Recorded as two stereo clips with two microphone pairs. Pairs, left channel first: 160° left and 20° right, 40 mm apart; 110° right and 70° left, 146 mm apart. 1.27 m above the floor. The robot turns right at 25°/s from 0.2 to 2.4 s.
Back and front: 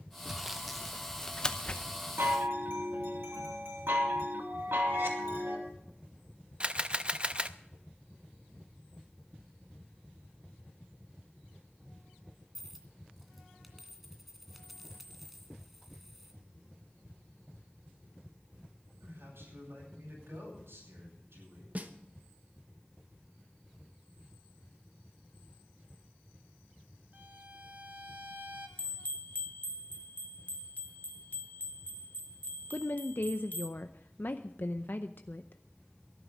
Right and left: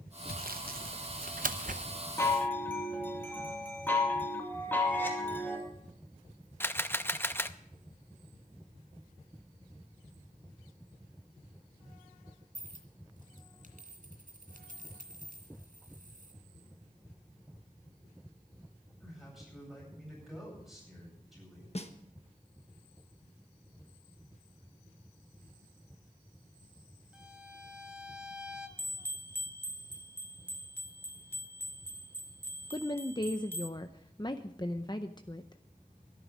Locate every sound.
0.3 s sawing: 60° left, 0.8 m; by 1.9 s 100° left, 0.8 m
2.2 s a chime: 45° right, 2.5 m; by 5.6 s 35° right, 2.5 m
6.6 s a camera shutter: 55° right, 0.6 m
12.6 s a dropped coin: 65° left, 2.5 m
19.0 s a man speaking: 20° right, 9 m
21.8 s a snare drum: 70° right, 1.2 m
27.1 s a violin: 15° right, 1.4 m
28.8 s a bell: straight behind, 0.8 m
32.7 s a woman speaking: 170° right, 0.6 m